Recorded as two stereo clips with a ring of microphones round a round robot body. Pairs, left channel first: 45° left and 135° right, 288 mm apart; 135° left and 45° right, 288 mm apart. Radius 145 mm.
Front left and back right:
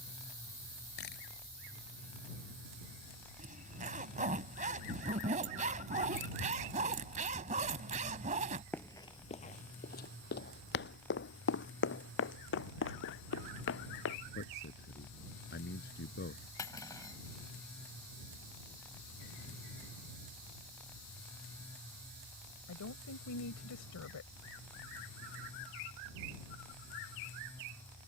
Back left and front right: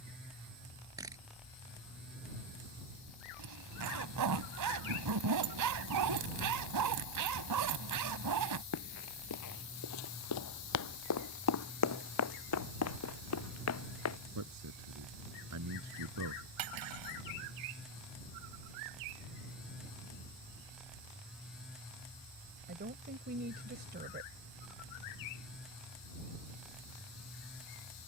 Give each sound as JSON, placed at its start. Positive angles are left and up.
{"t": 1.0, "sound": "a camera shutter", "azimuth_deg": 35}
{"t": 3.4, "sound": "a zipper", "azimuth_deg": -70}
{"t": 8.7, "sound": "running footsteps", "azimuth_deg": 130}
{"t": 14.3, "sound": "a man speaking", "azimuth_deg": -15}
{"t": 16.6, "sound": "cutlery clinking", "azimuth_deg": -35}
{"t": 22.7, "sound": "a woman speaking", "azimuth_deg": 10}